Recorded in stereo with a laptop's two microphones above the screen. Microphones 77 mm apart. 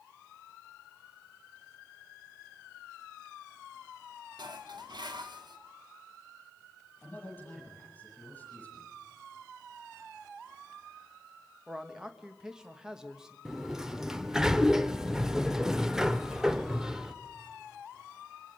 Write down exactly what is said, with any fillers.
Another time, perhaps, if you'll excuse me. Or on the occupational hazards.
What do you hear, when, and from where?
4.4 s dishes clattering: 70° right (ahead or behind), 1.4 m
7.0 s a man speaking: 25° left (ahead or behind), 8 m
11.7 s a man speaking: 10° right (ahead or behind), 1.0 m
13.4 s a sliding door: 5° right (ahead or behind), 0.7 m